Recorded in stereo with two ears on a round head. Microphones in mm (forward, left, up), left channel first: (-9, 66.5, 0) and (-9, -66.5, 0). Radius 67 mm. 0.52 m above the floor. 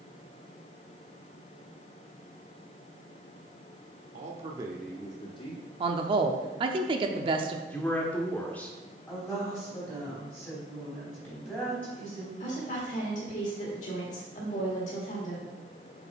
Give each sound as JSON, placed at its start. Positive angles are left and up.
{"t": 4.1, "sound": "a man speaking", "side_deg": -55, "distance_m": 1.2}
{"t": 5.8, "sound": "a man speaking", "side_deg": -35, "distance_m": 0.8}
{"t": 7.7, "sound": "a man speaking", "side_deg": 10, "distance_m": 1.5}
{"t": 9.1, "sound": "a woman speaking", "side_deg": 15, "distance_m": 3.0}
{"t": 12.4, "sound": "a woman speaking", "side_deg": 50, "distance_m": 1.7}